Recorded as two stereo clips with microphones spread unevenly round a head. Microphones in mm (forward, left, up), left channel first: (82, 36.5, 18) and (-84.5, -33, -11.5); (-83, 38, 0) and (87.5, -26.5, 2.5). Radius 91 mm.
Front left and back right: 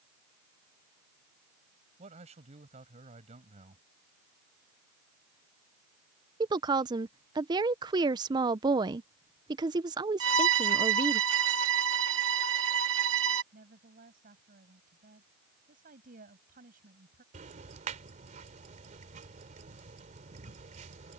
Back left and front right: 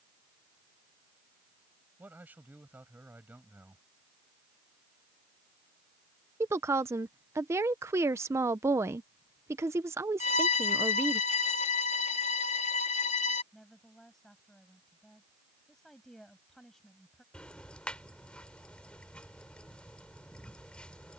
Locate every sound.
2.0 s a man speaking: 100° right
6.4 s a woman speaking: 90° right
10.2 s a violin: 150° right
13.5 s a woman speaking: 110° right
17.3 s ticking: 115° right